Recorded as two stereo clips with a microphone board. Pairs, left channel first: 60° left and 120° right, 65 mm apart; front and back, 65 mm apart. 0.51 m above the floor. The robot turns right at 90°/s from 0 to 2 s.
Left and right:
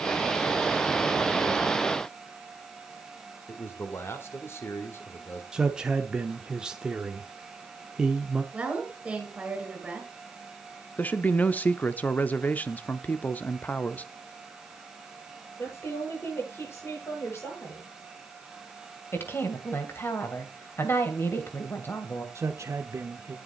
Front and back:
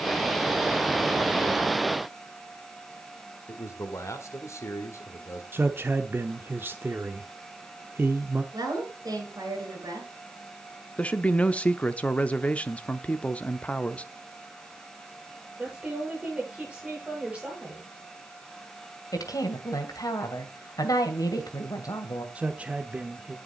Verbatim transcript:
It was the last of a series of events. Such had been his theory. He must... Well, they inquired in regret. There should be no secrets or reservations from peoples and powers. That's the only thing that keeps me from your side. It came at length, however, and I immediately went on board. Such had been his...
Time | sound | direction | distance
3.5 | a man speaking | 20° left | 1.8 m
5.5 | a man speaking | 170° left | 0.9 m
8.5 | a woman speaking | 165° left | 6.5 m
11.0 | a man speaking | 40° left | 0.7 m
15.6 | a woman speaking | 110° left | 8.5 m
19.1 | a woman speaking | 10° left | 2.5 m
22.4 | a man speaking | 115° right | 1.0 m